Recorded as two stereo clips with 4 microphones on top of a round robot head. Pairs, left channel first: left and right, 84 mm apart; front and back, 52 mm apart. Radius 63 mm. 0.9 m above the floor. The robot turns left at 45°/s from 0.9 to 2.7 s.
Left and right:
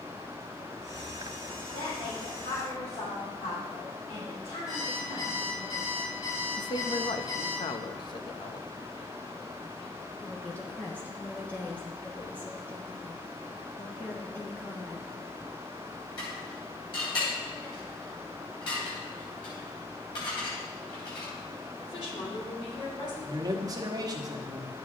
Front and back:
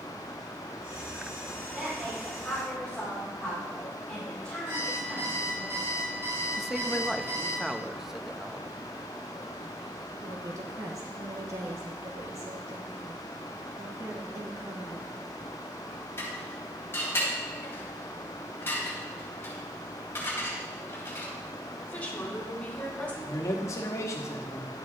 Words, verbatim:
Saved my life from Fowler, said the owl. You will be depressed for many days after it is all down. You'll hear an incarnate. Fishmonger will be here presently. There are no considerations then.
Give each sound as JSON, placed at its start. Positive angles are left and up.
{"t": 1.7, "sound": "a woman speaking", "azimuth_deg": 120, "distance_m": 4.5}
{"t": 4.7, "sound": "an alarm clock", "azimuth_deg": 135, "distance_m": 5.0}
{"t": 6.6, "sound": "a man speaking", "azimuth_deg": 95, "distance_m": 0.9}
{"t": 10.2, "sound": "a woman speaking", "azimuth_deg": 160, "distance_m": 1.3}
{"t": 16.2, "sound": "dishes clattering", "azimuth_deg": 45, "distance_m": 3.5}
{"t": 21.8, "sound": "a woman speaking", "azimuth_deg": 60, "distance_m": 3.0}
{"t": 23.2, "sound": "a man speaking", "azimuth_deg": -40, "distance_m": 1.2}